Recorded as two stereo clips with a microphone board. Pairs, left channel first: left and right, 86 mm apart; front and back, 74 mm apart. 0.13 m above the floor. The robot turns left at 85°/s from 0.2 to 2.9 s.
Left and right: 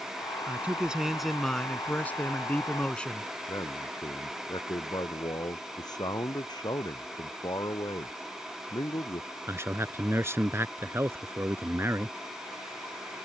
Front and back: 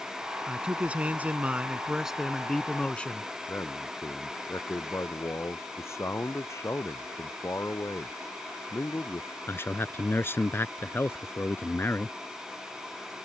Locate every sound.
0.5 s a man speaking: 115° right; by 3.3 s 40° left
3.5 s a man speaking: 50° left
9.5 s a man speaking: 45° right